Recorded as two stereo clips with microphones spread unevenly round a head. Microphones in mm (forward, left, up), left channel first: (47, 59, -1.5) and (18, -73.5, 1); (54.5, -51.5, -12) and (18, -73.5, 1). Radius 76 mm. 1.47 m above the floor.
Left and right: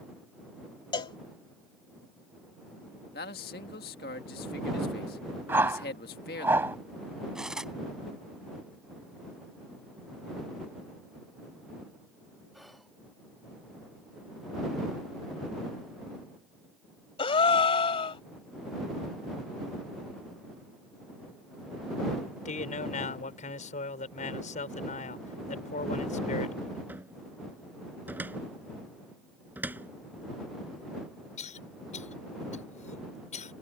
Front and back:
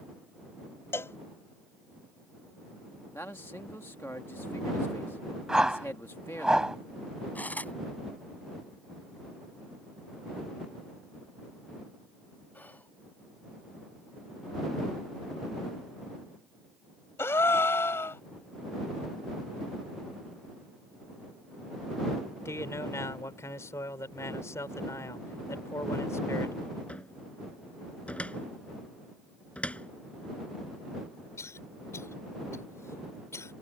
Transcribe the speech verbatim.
Not a single scar disfigured his face. His head was fairly bald. Do you know now what kind of soil that man of self-denial, that poor one in spirit?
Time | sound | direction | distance
0.9 | a cowbell | 25° left | ?
3.1 | a man speaking | 100° left | ?
5.5 | a whoosh | 160° right | ?
7.3 | cutlery clinking | 20° right | ?
12.5 | whispering | 15° right | ?
17.2 | a gasp | 45° left | ?
22.4 | a man speaking | 50° left | ?
26.9 | a cupboard door | 25° right | ?
31.4 | a cough | 50° left | ?